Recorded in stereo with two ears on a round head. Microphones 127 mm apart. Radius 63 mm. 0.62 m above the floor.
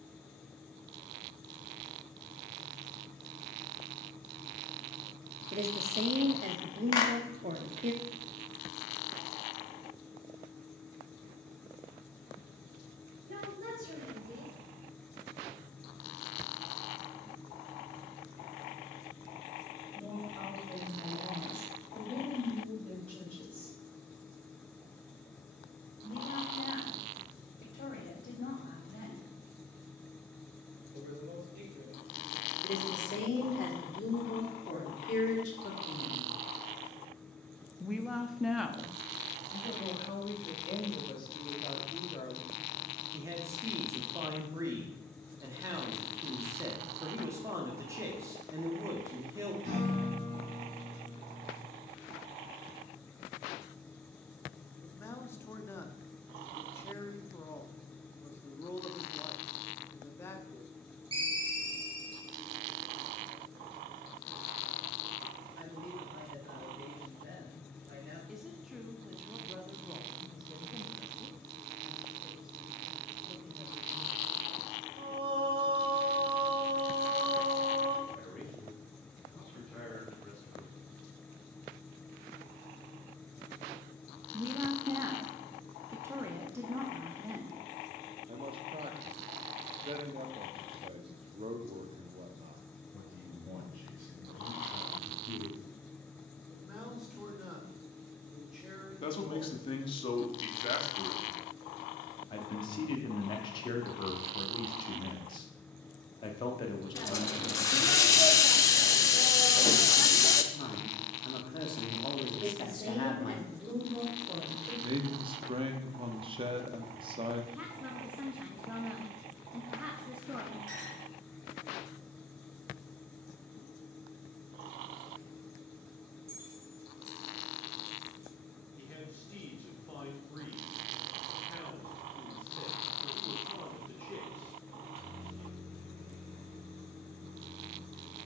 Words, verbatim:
It is the same as the Bloomberg or the No, not Serenity. Walk out of my yards. The women know their judges. They laugh now. Victoria did not laugh then. Over the most ignorant. It is the same as the Bloomberg or the Peerage of England. We laugh now. I don't know how we could any of us do without you, darling. He had steeds of fine breed, and hounds of keen scent, for he was fond of the chase, and the woods and hills. With mouths torn none, with charity for all, was the rule of his life, and with that rule, I believe it might have not occasioned then. By now, is it true that your brother Roland is getting interested? Looking at the Oh, Harry, let's retire and rest for We laugh now. Victoria did not laugh then. I must practice setting up exercises, road work and whatnot. What do you want, Jason? You do. With mouths torn none, with charity. That's what makes the thing so exasperating. I've been seated in the next chair to her for at least two minutes. I felt that it was time. Time. I'm a person who always expects to have my maidens praying upon the shed at his side. Cat's love for the sunshine is well known, and perhaps the story. He had steeds of fine breed, hounds of keen scent, for he was fond of the chase.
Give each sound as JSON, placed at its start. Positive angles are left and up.
{"t": 5.5, "sound": "a woman speaking", "side_deg": -50, "distance_m": 0.8}
{"t": 6.9, "sound": "a clap", "side_deg": 30, "distance_m": 0.8}
{"t": 13.2, "sound": "a woman speaking", "side_deg": -60, "distance_m": 3.5}
{"t": 19.9, "sound": "a woman speaking", "side_deg": 5, "distance_m": 3.0}
{"t": 26.0, "sound": "a woman speaking", "side_deg": 70, "distance_m": 2.5}
{"t": 30.9, "sound": "a man speaking", "side_deg": -70, "distance_m": 2.5}
{"t": 32.6, "sound": "a woman speaking", "side_deg": 55, "distance_m": 1.9}
{"t": 37.8, "sound": "a woman speaking", "side_deg": 0, "distance_m": 0.6}
{"t": 39.5, "sound": "a woman speaking", "side_deg": 35, "distance_m": 1.2}
{"t": 43.1, "sound": "a man speaking", "side_deg": -20, "distance_m": 1.3}
{"t": 49.6, "sound": "a guitar", "side_deg": -55, "distance_m": 3.0}
{"t": 54.8, "sound": "a man speaking", "side_deg": 15, "distance_m": 0.7}
{"t": 61.1, "sound": "a ringtone", "side_deg": -40, "distance_m": 1.4}
{"t": 65.5, "sound": "a man speaking", "side_deg": -75, "distance_m": 3.5}
{"t": 68.3, "sound": "a woman speaking", "side_deg": -5, "distance_m": 0.8}
{"t": 75.0, "sound": "singing", "side_deg": -35, "distance_m": 0.7}
{"t": 78.1, "sound": "a man speaking", "side_deg": 5, "distance_m": 3.0}
{"t": 84.3, "sound": "a woman speaking", "side_deg": -20, "distance_m": 0.7}
{"t": 88.3, "sound": "a man speaking", "side_deg": -40, "distance_m": 0.7}
{"t": 92.9, "sound": "a man speaking", "side_deg": 5, "distance_m": 3.0}
{"t": 96.5, "sound": "a man speaking", "side_deg": -5, "distance_m": 2.5}
{"t": 99.0, "sound": "a man speaking", "side_deg": 35, "distance_m": 0.9}
{"t": 102.3, "sound": "a man speaking", "side_deg": 35, "distance_m": 1.0}
{"t": 107.0, "sound": "a hiss", "side_deg": 25, "distance_m": 0.5}
{"t": 110.5, "sound": "a woman speaking", "side_deg": 35, "distance_m": 1.1}
{"t": 112.3, "sound": "a woman speaking", "side_deg": -5, "distance_m": 2.5}
{"t": 114.8, "sound": "a man speaking", "side_deg": -35, "distance_m": 0.6}
{"t": 117.5, "sound": "a woman speaking", "side_deg": -10, "distance_m": 0.8}
{"t": 120.7, "sound": "a clink", "side_deg": -70, "distance_m": 3.0}
{"t": 126.3, "sound": "keys jangling", "side_deg": -20, "distance_m": 2.5}
{"t": 128.8, "sound": "a man speaking", "side_deg": 15, "distance_m": 1.3}
{"t": 134.7, "sound": "a microwave", "side_deg": -45, "distance_m": 1.2}